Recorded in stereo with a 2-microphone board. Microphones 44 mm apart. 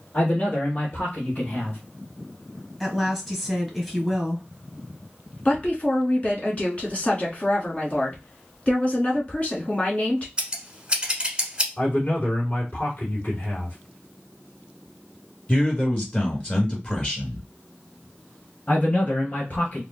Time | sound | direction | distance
0.1 | a man speaking | 45° left (ahead or behind) | 2.5 m
2.8 | a woman speaking | 5° left (ahead or behind) | 1.2 m
5.5 | a woman speaking | 30° left (ahead or behind) | 1.3 m
10.4 | scissors | 20° right (ahead or behind) | 0.8 m
11.8 | a man speaking | 50° left (ahead or behind) | 2.5 m
15.5 | a man speaking | 30° left (ahead or behind) | 1.7 m
18.7 | a man speaking | 35° left (ahead or behind) | 1.5 m